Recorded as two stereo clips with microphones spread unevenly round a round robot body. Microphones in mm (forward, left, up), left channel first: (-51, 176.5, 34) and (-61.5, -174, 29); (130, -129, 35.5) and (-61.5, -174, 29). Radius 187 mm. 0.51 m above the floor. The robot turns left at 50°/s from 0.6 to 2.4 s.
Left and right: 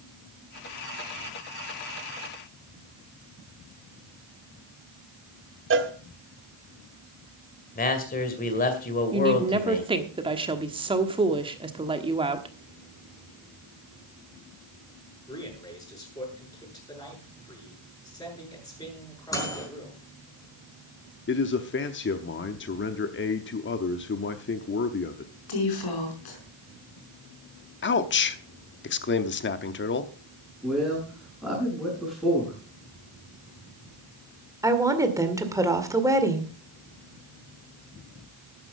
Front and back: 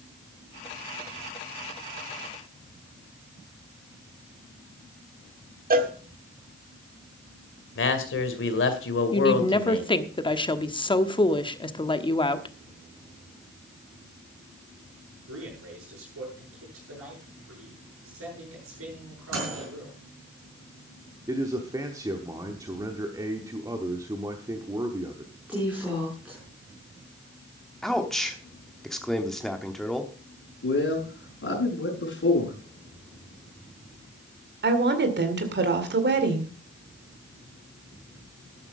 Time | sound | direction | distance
5.7 | a cowbell | 140° right | 1.4 m
7.8 | a man speaking | 20° left | 2 m
9.1 | a woman speaking | 30° right | 1.2 m
15.3 | a man speaking | 170° left | 7.5 m
19.3 | a microwave | 170° left | 5 m
21.3 | a man speaking | 130° left | 0.9 m
25.5 | a woman speaking | 105° left | 5.5 m
27.8 | a man speaking | 100° left | 1.0 m
30.6 | a man speaking | straight ahead | 5.5 m
34.6 | a woman speaking | 170° right | 2 m